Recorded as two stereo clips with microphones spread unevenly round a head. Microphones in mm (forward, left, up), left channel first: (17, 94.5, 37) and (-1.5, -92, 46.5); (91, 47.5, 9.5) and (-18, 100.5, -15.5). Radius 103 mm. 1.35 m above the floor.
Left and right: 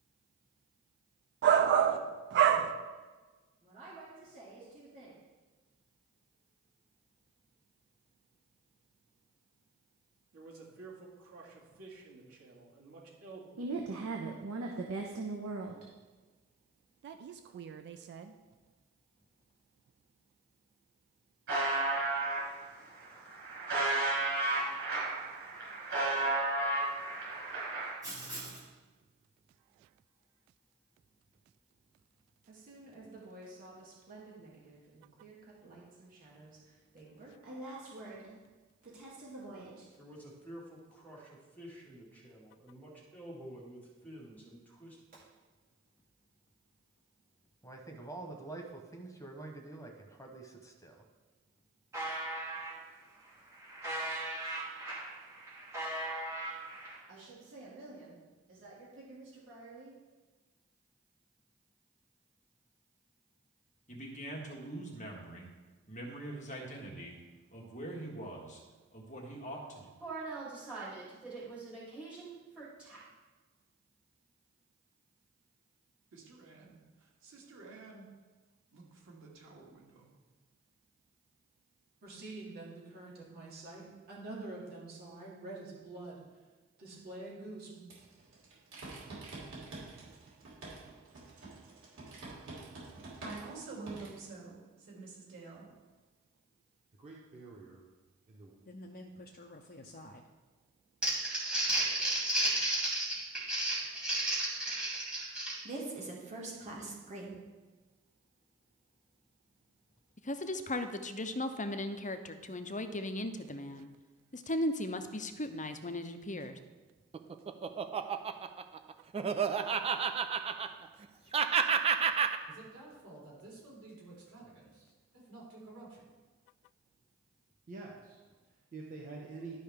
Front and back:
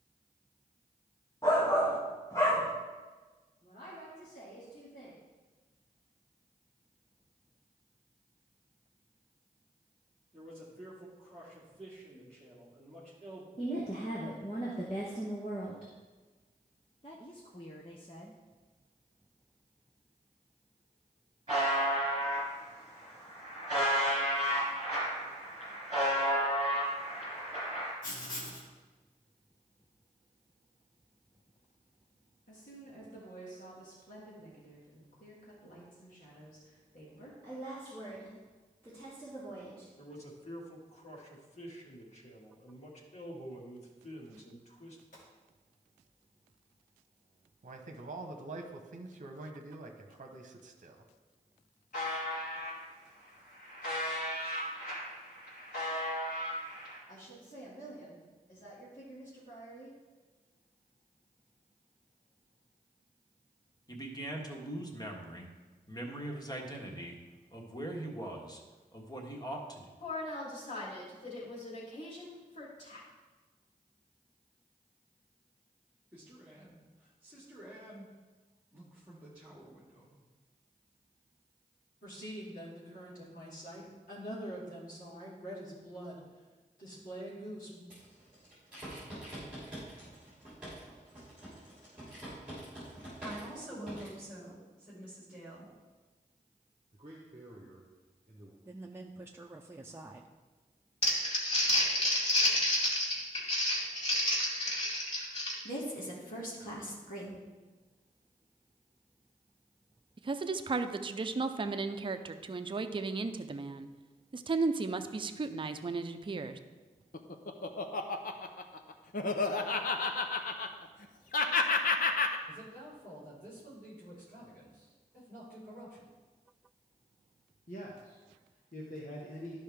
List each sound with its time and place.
1.4 s a shout: 105° right, 0.7 m
3.6 s a woman speaking: 50° right, 2.5 m
10.3 s a man speaking: 110° right, 2.0 m
13.6 s a woman speaking: 85° right, 0.8 m
17.0 s a woman speaking: 90° right, 0.5 m
21.5 s a buzzer: 130° right, 4 m
28.0 s writing: 25° right, 2.5 m
32.5 s a woman speaking: 50° right, 1.5 m
37.4 s a woman speaking: 90° right, 2.5 m
40.0 s a man speaking: straight ahead, 2 m
45.1 s a gunshot: 50° right, 2 m
47.6 s a man speaking: 160° left, 0.8 m
51.9 s a buzzer: 20° right, 3 m
57.1 s a woman speaking: 75° right, 2 m
63.9 s a man speaking: 30° left, 1.6 m
70.0 s a woman speaking: 10° right, 3.5 m
76.1 s a man speaking: 120° right, 1.9 m
82.0 s a woman speaking: 55° right, 2.5 m
87.9 s a rattle: 120° right, 3 m
93.2 s a woman speaking: 120° right, 3 m
96.9 s a man speaking: 155° right, 1.0 m
98.7 s a woman speaking: 100° left, 0.6 m
101.0 s crumpling: 10° right, 2.5 m
105.7 s a woman speaking: 40° right, 2.0 m
110.2 s a woman speaking: 125° left, 0.5 m
117.1 s laughter: 35° right, 0.6 m
122.5 s a man speaking: 105° right, 4.5 m
127.7 s a man speaking: 45° right, 1.0 m